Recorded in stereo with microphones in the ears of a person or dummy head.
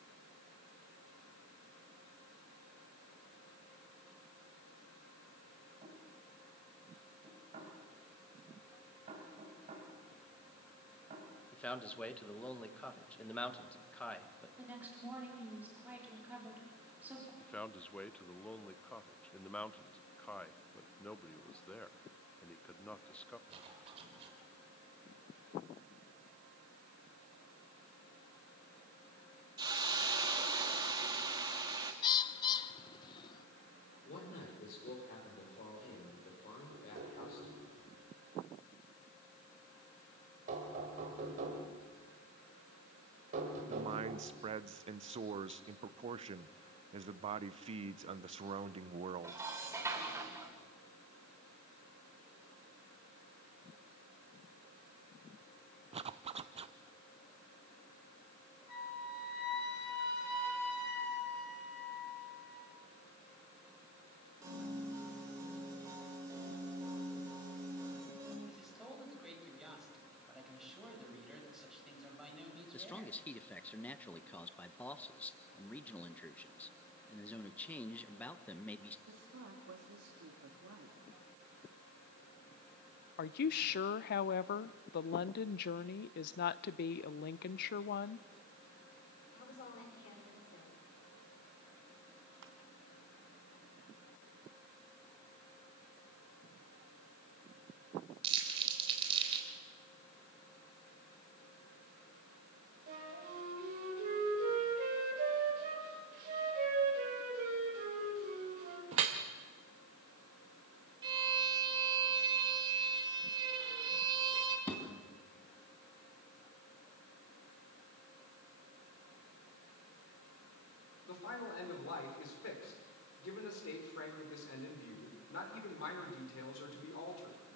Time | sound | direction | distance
5.8 | knocking | 40° right (ahead or behind) | 8 m
11.5 | a man speaking | 5° left (ahead or behind) | 1.9 m
14.6 | a woman speaking | 10° right (ahead or behind) | 4.5 m
17.4 | a man speaking | 10° left (ahead or behind) | 0.7 m
23.5 | a zipper | 35° right (ahead or behind) | 4.5 m
29.6 | a hiss | 25° right (ahead or behind) | 1.9 m
32.0 | a bird | 30° left (ahead or behind) | 1.0 m
34.0 | a man speaking | 50° left (ahead or behind) | 6 m
36.7 | knocking | 45° right (ahead or behind) | 5.5 m
43.7 | a man speaking | 35° right (ahead or behind) | 0.8 m
49.2 | dishes clattering | 15° right (ahead or behind) | 3 m
55.9 | a zipper | 30° right (ahead or behind) | 0.6 m
58.7 | a flute | 65° left (ahead or behind) | 3.5 m
64.4 | a piano | 20° right (ahead or behind) | 6.5 m
68.5 | a man speaking | 5° right (ahead or behind) | 7 m
72.7 | a man speaking | 10° left (ahead or behind) | 0.9 m
79.1 | a woman speaking | 80° right | 2.5 m
83.2 | a woman speaking | 55° left (ahead or behind) | 0.7 m
89.3 | a woman speaking | 50° left (ahead or behind) | 5 m
92.4 | crushing | 65° right (ahead or behind) | 2.5 m
98.2 | crumpling | 30° right (ahead or behind) | 4 m
102.9 | a flute | 55° right (ahead or behind) | 7.5 m
108.9 | dripping | 35° right (ahead or behind) | 1.1 m
111.0 | a violin | 25° right (ahead or behind) | 3.5 m
114.7 | a thud | 15° left (ahead or behind) | 4 m
121.0 | a man speaking | 85° left | 5.5 m